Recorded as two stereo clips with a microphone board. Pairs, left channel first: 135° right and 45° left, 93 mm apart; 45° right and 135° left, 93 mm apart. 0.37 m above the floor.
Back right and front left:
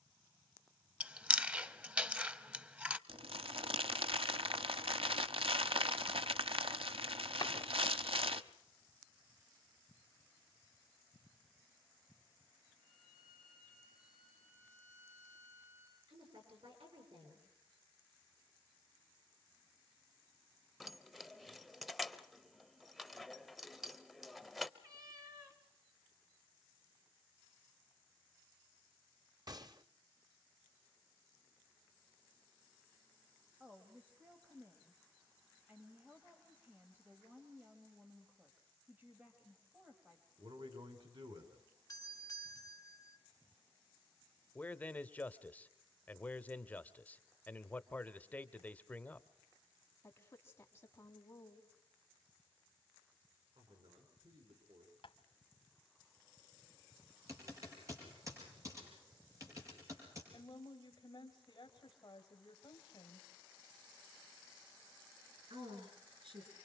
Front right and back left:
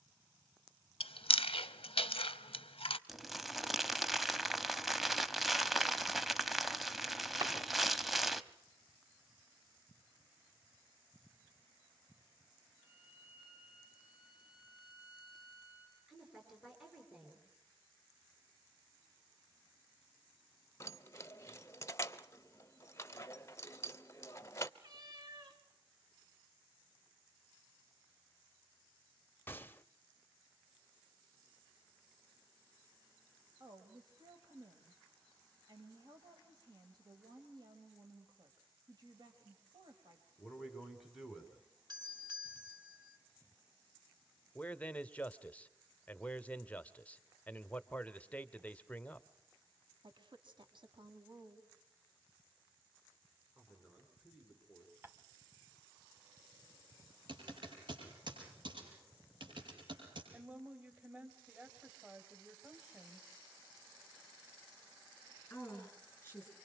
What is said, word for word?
By everything. Oh, Miss Brill, come in. And he held out his hand to the one young woman clerk, who drew back in horrified... What are we going to do with it? Where then is justice? And where's injustice? And in what part of the state did they spring up? Like footsteps upon wool. Of a non-pity report. And when will you commence the exercise of your functions? Ah, she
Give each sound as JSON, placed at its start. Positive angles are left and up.
{"t": 1.0, "sound": "chewing", "azimuth_deg": -30, "distance_m": 0.6}
{"t": 3.1, "sound": "crumpling", "azimuth_deg": 45, "distance_m": 0.8}
{"t": 7.4, "sound": "a clap", "azimuth_deg": 180, "distance_m": 2.5}
{"t": 12.8, "sound": "a violin", "azimuth_deg": 55, "distance_m": 9.0}
{"t": 16.1, "sound": "a woman speaking", "azimuth_deg": 50, "distance_m": 7.0}
{"t": 20.8, "sound": "keys jangling", "azimuth_deg": -45, "distance_m": 0.8}
{"t": 24.8, "sound": "a cat meowing", "azimuth_deg": 95, "distance_m": 3.0}
{"t": 29.5, "sound": "a gunshot", "azimuth_deg": 15, "distance_m": 0.7}
{"t": 33.6, "sound": "a woman speaking", "azimuth_deg": 110, "distance_m": 2.5}
{"t": 40.4, "sound": "a man speaking", "azimuth_deg": 45, "distance_m": 4.0}
{"t": 41.9, "sound": "a doorbell", "azimuth_deg": 175, "distance_m": 4.0}
{"t": 44.5, "sound": "a man speaking", "azimuth_deg": -95, "distance_m": 0.9}
{"t": 50.0, "sound": "a woman speaking", "azimuth_deg": 160, "distance_m": 3.0}
{"t": 53.5, "sound": "a man speaking", "azimuth_deg": 50, "distance_m": 6.5}
{"t": 55.0, "sound": "tapping", "azimuth_deg": -160, "distance_m": 1.2}
{"t": 57.3, "sound": "typing on a keyboard", "azimuth_deg": 100, "distance_m": 7.5}
{"t": 60.3, "sound": "a woman speaking", "azimuth_deg": -155, "distance_m": 1.9}
{"t": 65.5, "sound": "a woman speaking", "azimuth_deg": 25, "distance_m": 6.5}